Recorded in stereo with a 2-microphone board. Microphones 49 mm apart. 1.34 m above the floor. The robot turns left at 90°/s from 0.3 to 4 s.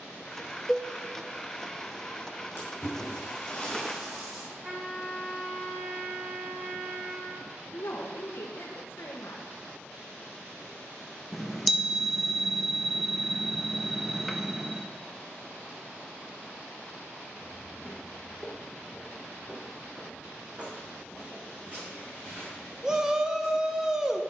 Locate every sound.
0.7 s a cowbell: 5° left (ahead or behind), 0.6 m; by 0.9 s 5° right (ahead or behind), 0.6 m
2.6 s a splash: 55° left (ahead or behind), 5 m; by 4.5 s 5° right (ahead or behind), 5 m
4.6 s a trumpet: 20° right (ahead or behind), 2.5 m
7.7 s a woman speaking: 70° left (ahead or behind), 1.3 m
11.3 s a chime: centre (ahead or behind), 0.8 m
17.4 s footsteps: 10° left (ahead or behind), 2 m; by 23.8 s 40° right (ahead or behind), 5 m
22.8 s a shout: 10° right (ahead or behind), 1.1 m